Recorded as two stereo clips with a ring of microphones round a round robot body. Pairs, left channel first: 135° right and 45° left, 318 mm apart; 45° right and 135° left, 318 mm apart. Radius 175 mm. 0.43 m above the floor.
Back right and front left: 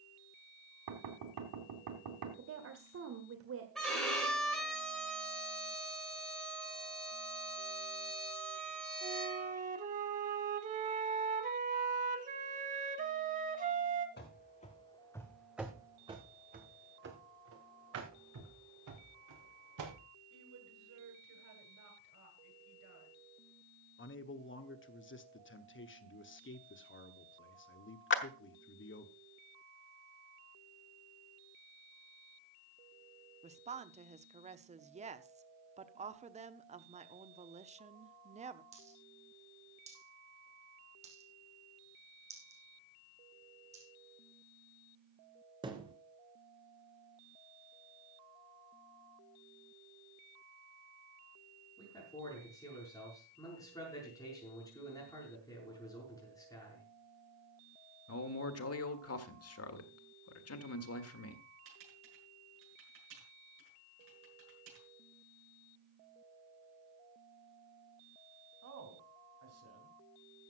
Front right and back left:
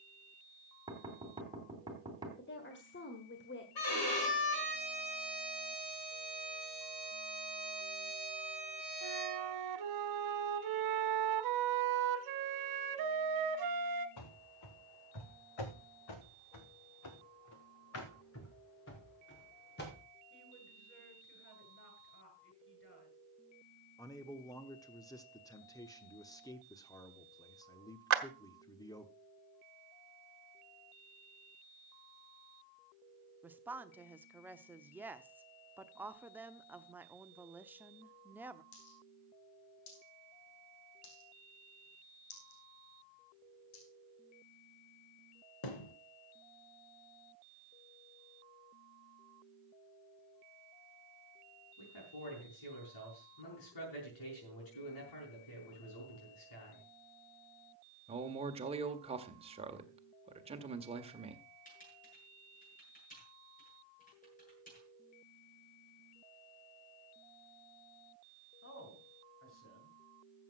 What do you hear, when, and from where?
0.9 s knocking: 60° left, 3.5 m
2.4 s a woman speaking: 5° left, 1.7 m
3.8 s a violin: 45° right, 6 m
9.0 s a flute: 110° left, 1.3 m
14.2 s running footsteps: 75° right, 2 m; by 20.0 s 15° left, 4 m
20.3 s a woman speaking: 10° left, 9 m
24.0 s a man speaking: 115° right, 1.2 m
28.1 s a clap: 175° left, 1.4 m
33.4 s a woman speaking: 60° left, 1.0 m
38.7 s a dropped coin: 25° right, 4.5 m
45.6 s a thud: 30° right, 1.9 m
51.8 s a man speaking: 60° right, 6 m
58.1 s a man speaking: 160° right, 1.7 m
61.6 s typing on a keyboard: 20° left, 7.5 m
68.6 s a man speaking: 5° left, 3.5 m